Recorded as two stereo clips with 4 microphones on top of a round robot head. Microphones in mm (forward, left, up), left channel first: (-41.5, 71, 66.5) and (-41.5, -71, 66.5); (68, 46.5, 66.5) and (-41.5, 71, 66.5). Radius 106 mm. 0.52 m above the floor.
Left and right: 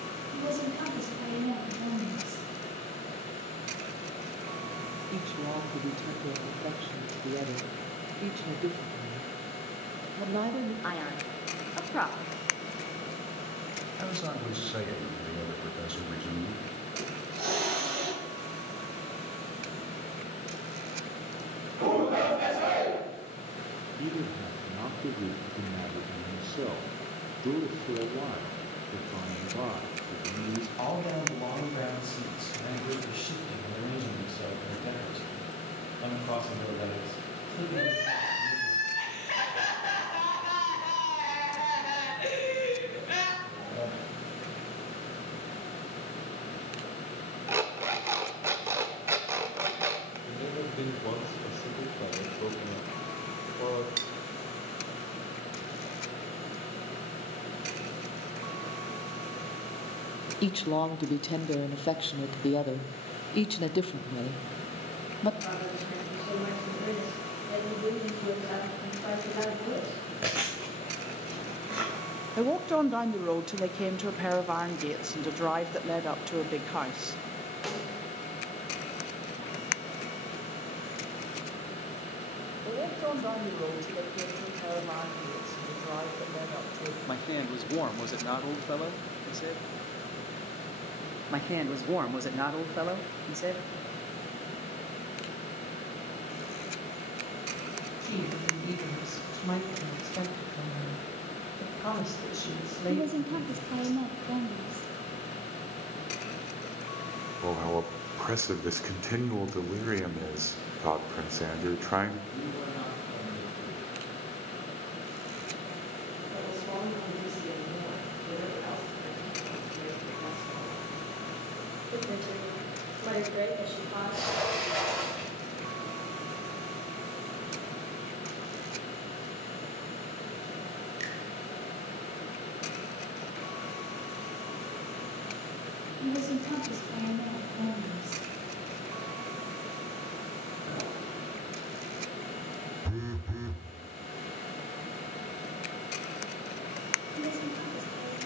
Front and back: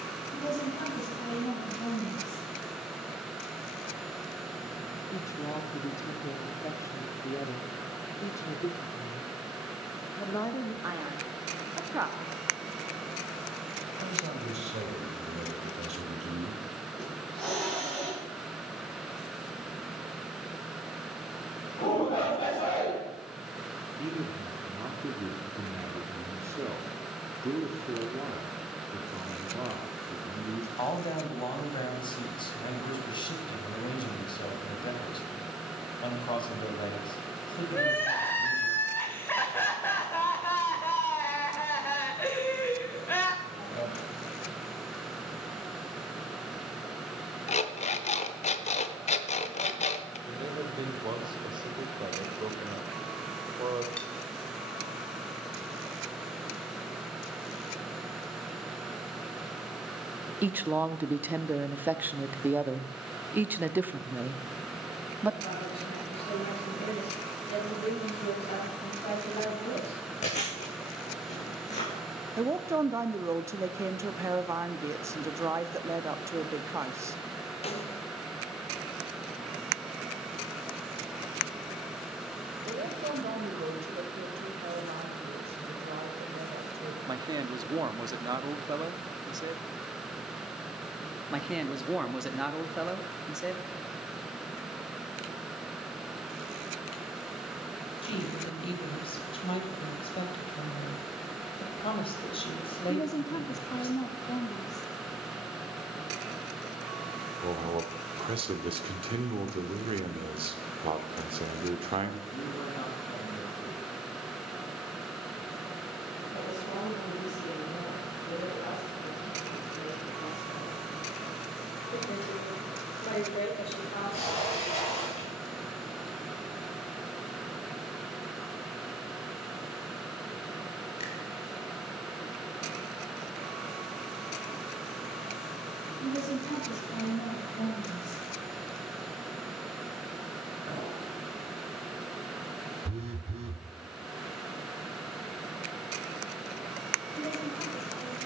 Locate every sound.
0.3 s a woman speaking: 75° right, 5.5 m
5.1 s a woman speaking: 65° right, 1.0 m
10.8 s a man speaking: 155° left, 1.2 m
14.0 s a man speaking: 175° right, 2.5 m
17.0 s a hiss: 95° right, 4.5 m
21.8 s a shout: 65° right, 5 m
24.0 s a man speaking: 135° right, 1.7 m
30.8 s a man speaking: 30° left, 3.5 m
37.7 s crying: 55° left, 3 m
43.4 s a man speaking: 5° right, 9.5 m
47.5 s an alarm clock: 15° right, 1.2 m
50.3 s a man speaking: 125° left, 3 m
54.0 s cutlery clinking: 90° right, 1.0 m
60.4 s a woman speaking: 100° left, 0.9 m
65.4 s a woman speaking: 15° left, 7 m
70.2 s chewing: 10° right, 8 m
72.4 s a woman speaking: 170° right, 0.8 m
77.6 s a snare drum: straight ahead, 1.6 m
82.7 s a woman speaking: 155° right, 2 m
87.1 s a man speaking: 135° left, 1.0 m
91.3 s a man speaking: 115° right, 1.0 m
98.0 s a woman speaking: 20° left, 3 m
102.9 s a woman speaking: 55° right, 1.0 m
107.4 s a man speaking: 160° right, 1.3 m
112.3 s a man speaking: 30° left, 6.5 m
116.3 s a woman speaking: straight ahead, 8 m
121.9 s a woman speaking: 35° right, 3 m
124.1 s a sliding door: 5° left, 8 m
131.0 s a finger snap: 45° right, 2 m
136.0 s a woman speaking: 45° right, 5.5 m
140.7 s a clink: 110° left, 5 m
142.8 s a phone buzzing: 160° right, 0.8 m
147.1 s a woman speaking: 75° right, 3 m